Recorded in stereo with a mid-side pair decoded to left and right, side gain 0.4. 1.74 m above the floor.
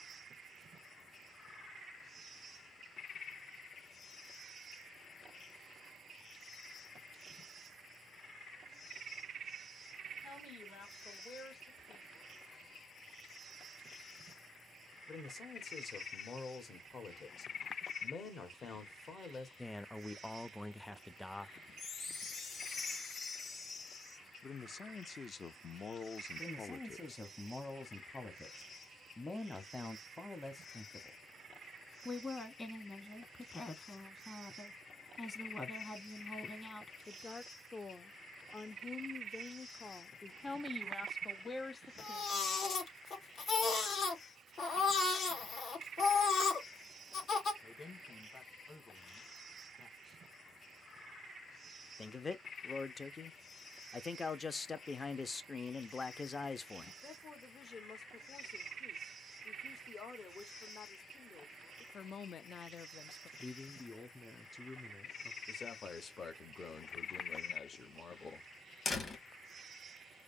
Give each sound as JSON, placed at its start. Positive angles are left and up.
{"t": 10.2, "sound": "a woman speaking", "azimuth_deg": 70, "distance_m": 2.5}
{"t": 15.1, "sound": "a man speaking", "azimuth_deg": 50, "distance_m": 1.5}
{"t": 19.6, "sound": "a man speaking", "azimuth_deg": 10, "distance_m": 0.5}
{"t": 21.8, "sound": "a chime", "azimuth_deg": 65, "distance_m": 2.5}
{"t": 24.4, "sound": "a man speaking", "azimuth_deg": 45, "distance_m": 0.5}
{"t": 26.4, "sound": "a man speaking", "azimuth_deg": 25, "distance_m": 1.1}
{"t": 32.0, "sound": "a woman speaking", "azimuth_deg": 25, "distance_m": 1.3}
{"t": 37.1, "sound": "a woman speaking", "azimuth_deg": 30, "distance_m": 0.6}
{"t": 40.4, "sound": "a woman speaking", "azimuth_deg": 25, "distance_m": 1.1}
{"t": 42.0, "sound": "a baby crying", "azimuth_deg": 60, "distance_m": 2.0}
{"t": 47.6, "sound": "a man speaking", "azimuth_deg": 35, "distance_m": 1.8}
{"t": 52.0, "sound": "a man speaking", "azimuth_deg": 35, "distance_m": 0.6}
{"t": 57.0, "sound": "a woman speaking", "azimuth_deg": 50, "distance_m": 1.3}
{"t": 61.9, "sound": "a woman speaking", "azimuth_deg": 60, "distance_m": 0.6}
{"t": 63.4, "sound": "a man speaking", "azimuth_deg": 20, "distance_m": 1.2}
{"t": 65.5, "sound": "a man speaking", "azimuth_deg": 45, "distance_m": 1.1}
{"t": 68.8, "sound": "a door slam", "azimuth_deg": 35, "distance_m": 1.7}